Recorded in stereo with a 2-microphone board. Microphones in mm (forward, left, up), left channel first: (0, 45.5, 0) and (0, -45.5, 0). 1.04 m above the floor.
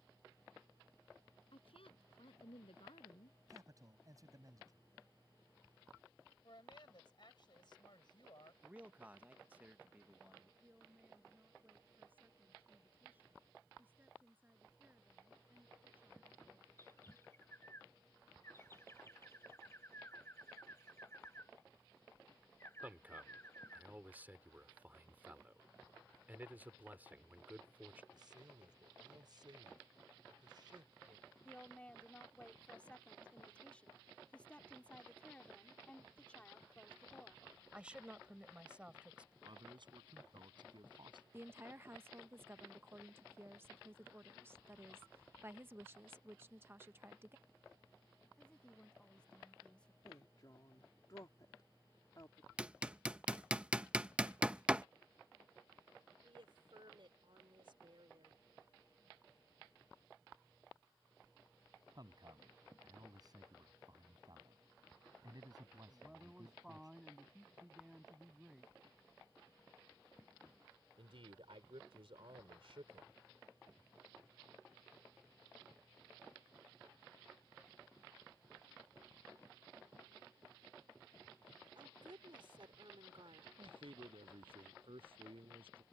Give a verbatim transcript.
I can't plant them in the garden. Capital, answered the mendicant. For a man that's actually as smart as you are... Real cause I consider to be the one. The old man did not wait for a second invitation. He stepped inside the caravan and the Come, come. I always said you were a fine fellow. And it is a blessing when good fortune... The same as the all saved. The ship... The old man did not wait for a second invitation. He stepped inside the caravan, and the child closed the door. I should not permit myself to explain. Others were compelled to give hospitality. The entire household was governed according to Pierre's supposed orders, that is, by his wishes, which Natasha tried to get. As if he weren't always doing things for free. Hey, John, drop it. I'll put it. Reaffirm it on this barrier. Come, come. I always said you were a fine fellow. And it is a blessing. The weather was fine, and the heat began to be great. Indeed, I gripped his arm and shook him. Oh, goodness, said Ermengarde. I hated everything earthly and was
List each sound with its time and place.
1.5 s a woman speaking: 85° left; by 3.4 s 90° left
3.5 s a man speaking: 40° right (ahead or behind)
6.4 s a woman speaking: 55° left (ahead or behind)
8.6 s a man speaking: 15° right (ahead or behind)
10.6 s a woman speaking: 20° right (ahead or behind)
16.8 s a bird: 30° left (ahead or behind)
22.8 s a man speaking: 20° right (ahead or behind)
28.1 s a man speaking: 55° right (ahead or behind)
31.4 s a woman speaking: 15° left (ahead or behind)
37.7 s a woman speaking: 10° right (ahead or behind)
39.4 s a man speaking: 60° right (ahead or behind)
41.3 s a woman speaking: 25° right (ahead or behind)
48.4 s a woman speaking: 10° left (ahead or behind)
50.0 s a woman speaking: 45° left (ahead or behind)
52.6 s hammering: 15° right (ahead or behind)
56.2 s a woman speaking: 65° right (ahead or behind)
62.0 s a man speaking: 45° right (ahead or behind)
65.9 s a man speaking: 10° right (ahead or behind)
71.0 s a man speaking: 85° right
81.8 s a woman speaking: 65° right (ahead or behind)
83.6 s a man speaking: 75° right (ahead or behind)